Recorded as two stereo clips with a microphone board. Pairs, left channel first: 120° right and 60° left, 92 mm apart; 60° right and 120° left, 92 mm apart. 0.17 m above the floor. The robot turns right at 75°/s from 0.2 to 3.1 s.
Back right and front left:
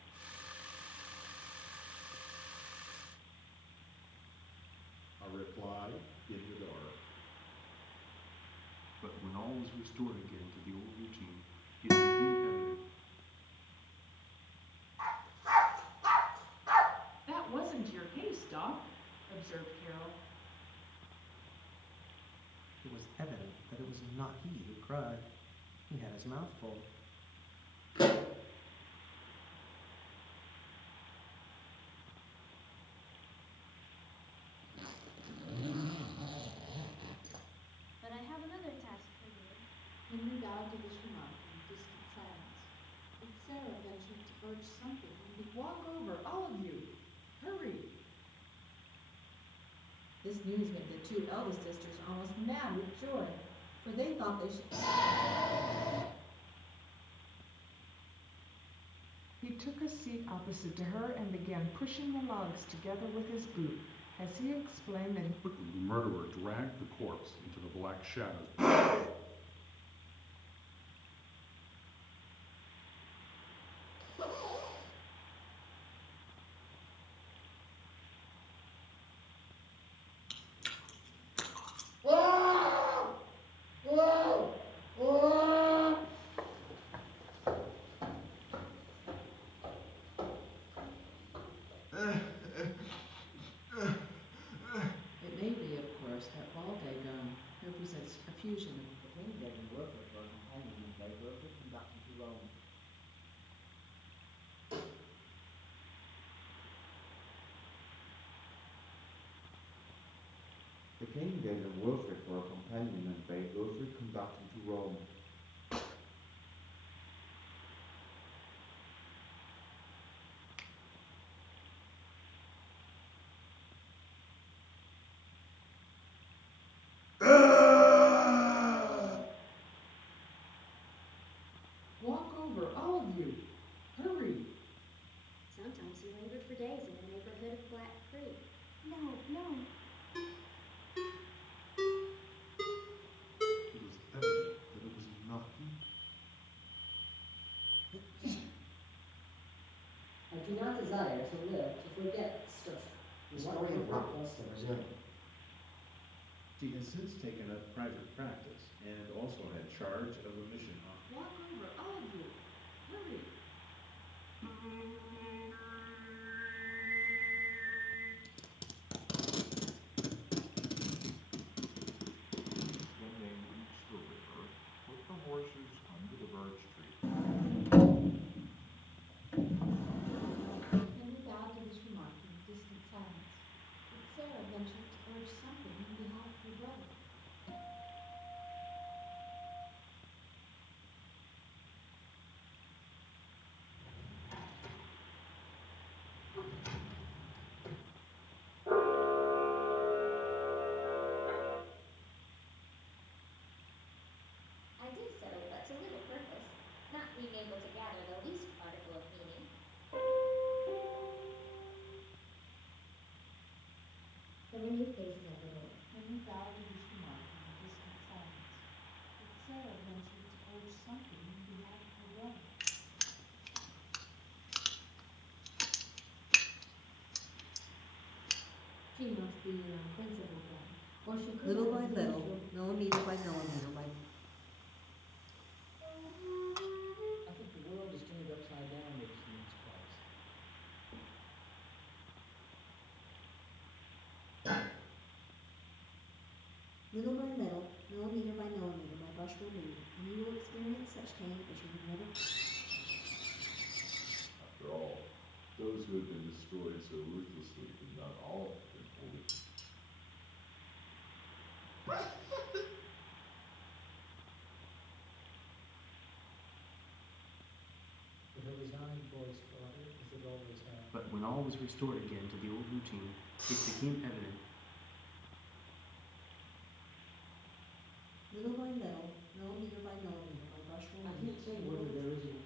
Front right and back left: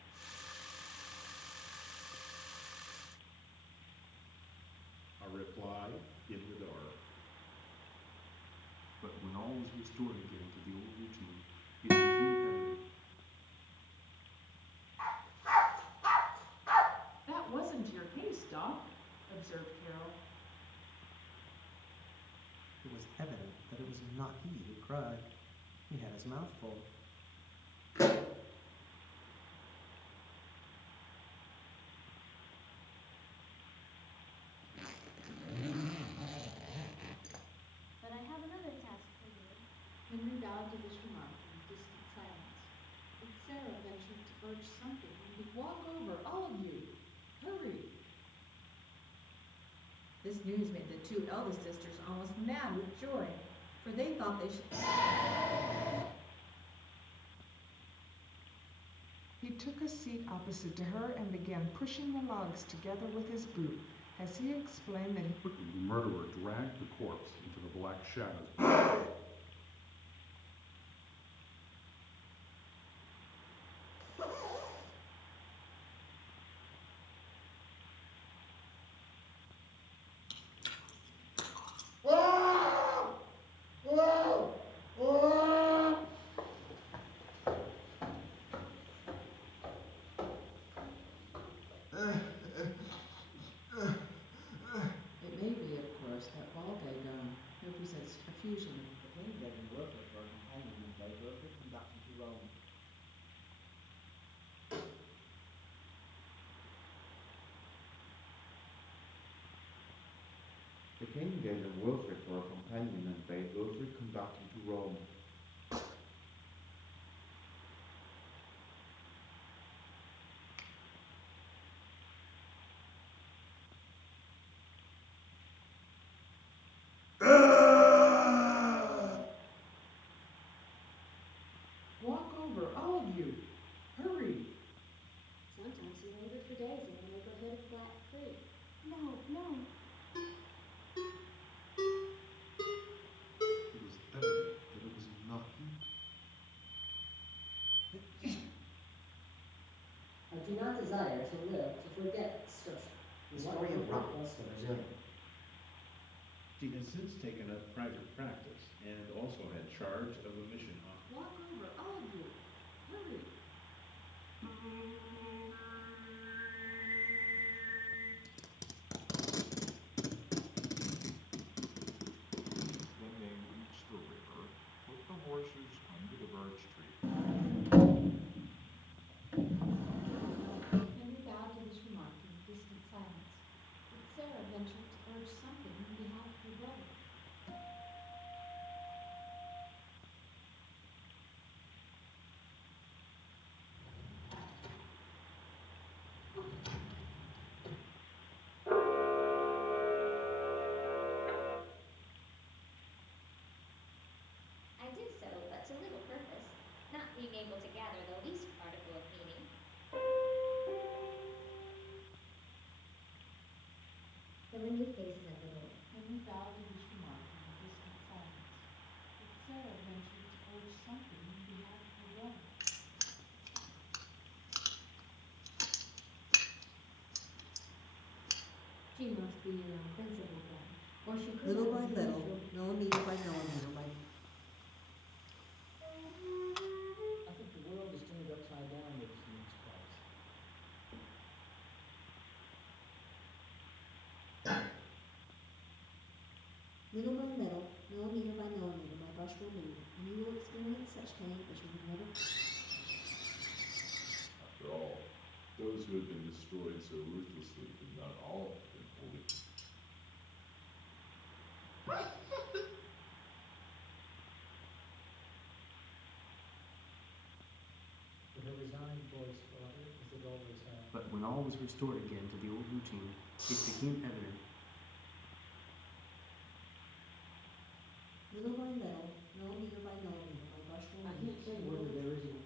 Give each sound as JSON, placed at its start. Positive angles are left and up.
{"t": 5.2, "sound": "a man speaking", "azimuth_deg": -125, "distance_m": 2.5}
{"t": 9.0, "sound": "a man speaking", "azimuth_deg": 115, "distance_m": 1.2}
{"t": 11.9, "sound": "a guitar", "azimuth_deg": -170, "distance_m": 0.5}
{"t": 15.0, "sound": "a dog barking", "azimuth_deg": 20, "distance_m": 3.5}
{"t": 17.3, "sound": "a woman speaking", "azimuth_deg": -5, "distance_m": 2.5}
{"t": 22.8, "sound": "a man speaking", "azimuth_deg": 105, "distance_m": 1.1}
{"t": 27.9, "sound": "a pop", "azimuth_deg": -110, "distance_m": 1.7}
{"t": 34.6, "sound": "a zipper", "azimuth_deg": 40, "distance_m": 0.9}
{"t": 38.0, "sound": "a woman speaking", "azimuth_deg": -35, "distance_m": 1.4}
{"t": 40.1, "sound": "a woman speaking", "azimuth_deg": -140, "distance_m": 2.5}
{"t": 45.5, "sound": "a woman speaking", "azimuth_deg": -65, "distance_m": 2.5}
{"t": 50.2, "sound": "a woman speaking", "azimuth_deg": 40, "distance_m": 3.0}
{"t": 54.7, "sound": "a shout", "azimuth_deg": -120, "distance_m": 2.0}
{"t": 59.4, "sound": "a woman speaking", "azimuth_deg": 20, "distance_m": 1.0}
{"t": 65.4, "sound": "a man speaking", "azimuth_deg": -15, "distance_m": 1.5}
{"t": 68.6, "sound": "a scream", "azimuth_deg": -15, "distance_m": 1.3}
{"t": 74.0, "sound": "a zipper", "azimuth_deg": -115, "distance_m": 1.2}
{"t": 80.3, "sound": "chewing", "azimuth_deg": -35, "distance_m": 1.7}
{"t": 82.0, "sound": "a scream", "azimuth_deg": 80, "distance_m": 3.5}
{"t": 86.0, "sound": "footsteps", "azimuth_deg": -45, "distance_m": 1.8}
{"t": 91.9, "sound": "crying", "azimuth_deg": -45, "distance_m": 1.8}
{"t": 95.2, "sound": "a woman speaking", "azimuth_deg": -20, "distance_m": 2.5}
{"t": 99.0, "sound": "a man speaking", "azimuth_deg": 80, "distance_m": 4.0}
{"t": 104.7, "sound": "a snare drum", "azimuth_deg": 45, "distance_m": 6.0}
{"t": 111.0, "sound": "a man speaking", "azimuth_deg": 15, "distance_m": 2.0}
{"t": 115.7, "sound": "a gunshot", "azimuth_deg": 160, "distance_m": 0.9}
{"t": 120.6, "sound": "a finger snap", "azimuth_deg": 115, "distance_m": 1.1}
{"t": 127.2, "sound": "a shout", "azimuth_deg": -105, "distance_m": 2.5}
{"t": 132.0, "sound": "a woman speaking", "azimuth_deg": -120, "distance_m": 2.5}
{"t": 135.5, "sound": "a woman speaking", "azimuth_deg": -35, "distance_m": 3.0}
{"t": 138.8, "sound": "a woman speaking", "azimuth_deg": -5, "distance_m": 1.5}
{"t": 140.2, "sound": "a ringtone", "azimuth_deg": -30, "distance_m": 1.9}
{"t": 143.7, "sound": "a man speaking", "azimuth_deg": -130, "distance_m": 1.8}
{"t": 145.8, "sound": "an explosion", "azimuth_deg": 5, "distance_m": 0.8}
{"t": 147.9, "sound": "a sneeze", "azimuth_deg": 35, "distance_m": 4.0}
{"t": 150.3, "sound": "a man speaking", "azimuth_deg": 70, "distance_m": 3.0}
{"t": 153.3, "sound": "a man speaking", "azimuth_deg": 65, "distance_m": 3.5}
{"t": 156.6, "sound": "a man speaking", "azimuth_deg": 10, "distance_m": 3.0}
{"t": 161.1, "sound": "a woman speaking", "azimuth_deg": 90, "distance_m": 3.0}
{"t": 164.4, "sound": "singing", "azimuth_deg": 110, "distance_m": 1.5}
{"t": 168.2, "sound": "tape being pulled", "azimuth_deg": -105, "distance_m": 0.7}
{"t": 173.0, "sound": "a man speaking", "azimuth_deg": -150, "distance_m": 1.2}
{"t": 177.0, "sound": "a sliding door", "azimuth_deg": -175, "distance_m": 1.0}
{"t": 180.9, "sound": "a woman speaking", "azimuth_deg": 40, "distance_m": 5.0}
{"t": 187.5, "sound": "a guitar", "azimuth_deg": -105, "distance_m": 2.5}
{"t": 193.7, "sound": "a drawer", "azimuth_deg": -60, "distance_m": 3.0}
{"t": 198.7, "sound": "a camera shutter", "azimuth_deg": 40, "distance_m": 3.5}
{"t": 204.8, "sound": "a woman speaking", "azimuth_deg": 30, "distance_m": 4.5}
{"t": 209.9, "sound": "a piano", "azimuth_deg": 55, "distance_m": 5.0}
{"t": 214.5, "sound": "a woman speaking", "azimuth_deg": -120, "distance_m": 2.5}
{"t": 215.9, "sound": "a woman speaking", "azimuth_deg": 10, "distance_m": 4.0}
{"t": 222.6, "sound": "crushing", "azimuth_deg": 155, "distance_m": 1.0}
{"t": 228.9, "sound": "a woman speaking", "azimuth_deg": 45, "distance_m": 4.5}
{"t": 231.4, "sound": "a woman speaking", "azimuth_deg": -10, "distance_m": 1.6}
{"t": 232.9, "sound": "a crack", "azimuth_deg": 25, "distance_m": 0.7}
{"t": 235.8, "sound": "a flute", "azimuth_deg": 65, "distance_m": 0.9}
{"t": 237.3, "sound": "a man speaking", "azimuth_deg": 60, "distance_m": 5.5}
{"t": 240.9, "sound": "knocking", "azimuth_deg": 75, "distance_m": 6.0}
{"t": 246.9, "sound": "a woman speaking", "azimuth_deg": -75, "distance_m": 2.5}
{"t": 252.2, "sound": "a bird", "azimuth_deg": -95, "distance_m": 0.6}
{"t": 254.4, "sound": "a man speaking", "azimuth_deg": 35, "distance_m": 4.0}
{"t": 259.3, "sound": "dishes clattering", "azimuth_deg": -140, "distance_m": 1.9}
{"t": 261.9, "sound": "laughter", "azimuth_deg": 55, "distance_m": 1.7}
{"t": 268.3, "sound": "a man speaking", "azimuth_deg": 55, "distance_m": 6.0}
{"t": 270.9, "sound": "a man speaking", "azimuth_deg": 105, "distance_m": 1.2}
{"t": 273.4, "sound": "breathing", "azimuth_deg": -45, "distance_m": 2.0}
{"t": 278.3, "sound": "a woman speaking", "azimuth_deg": 0, "distance_m": 2.0}
{"t": 281.0, "sound": "a man speaking", "azimuth_deg": 50, "distance_m": 4.5}